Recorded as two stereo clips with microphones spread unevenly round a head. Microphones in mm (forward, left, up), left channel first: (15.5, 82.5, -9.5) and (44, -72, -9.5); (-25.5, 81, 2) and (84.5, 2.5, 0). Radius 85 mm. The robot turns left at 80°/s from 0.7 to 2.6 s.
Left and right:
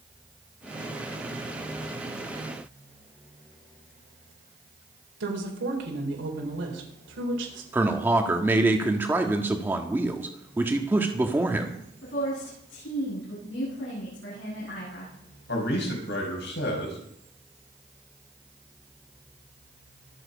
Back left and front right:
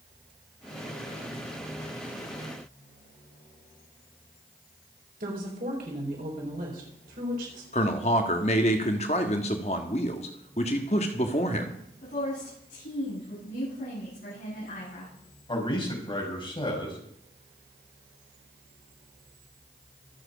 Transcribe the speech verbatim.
There was a forking in the open list, through which... Colonel Hawker made a contrivance upon wheels, which he pushed before him. The forest teemed with new playmates for him and Ira. A recent writer says,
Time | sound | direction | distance
5.2 | a woman speaking | 80° right | 4 m
7.7 | a man speaking | 160° right | 1.5 m
12.0 | a woman speaking | 125° left | 9.5 m
15.5 | a man speaking | 90° left | 6 m